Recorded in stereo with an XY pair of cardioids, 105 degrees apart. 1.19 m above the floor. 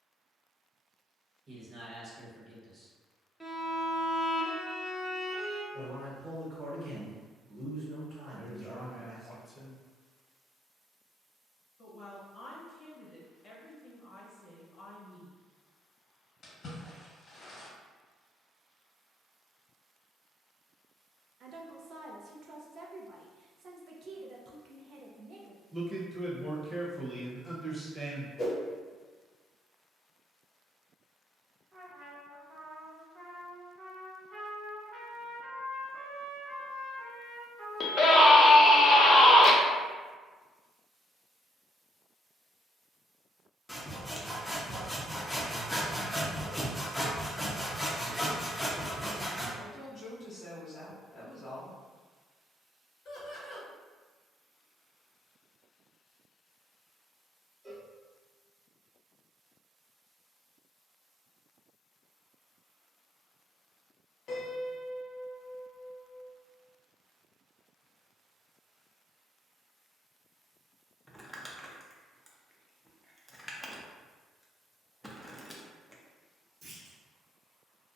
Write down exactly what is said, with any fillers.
He does not ask your forgiveness. But when I pull the cord again, lose no time. There's our Watson. But while I'm candidate, everything I say I mean. And Uncle Silas, who trusts everybody, sends the key to the pumpkin-headed nigger. Look into it more carefully and understand.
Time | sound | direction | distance
1.5 | a man speaking | 30° right | 1.1 m
3.4 | a violin | 5° right | 0.7 m
5.7 | a man speaking | 50° right | 1.2 m
8.3 | a man speaking | 5° left | 0.8 m
11.8 | a woman speaking | 45° left | 1.1 m
16.4 | a splash | 50° left | 1.1 m
21.4 | a woman speaking | 60° right | 0.6 m
25.7 | a man speaking | 15° right | 0.9 m
28.4 | a whoosh | 45° left | 0.9 m
31.7 | a trumpet | 40° right | 1.4 m
37.8 | a scream | 60° left | 0.7 m
43.7 | sawing | straight ahead | 0.6 m
49.6 | a woman speaking | 50° left | 0.8 m
53.0 | laughter | 50° left | 1.0 m
57.6 | a cowbell | 20° right | 1.0 m
64.3 | a piano | 55° left | 0.7 m
71.1 | crumpling | straight ahead | 0.5 m
76.6 | a clunk | 45° right | 1.2 m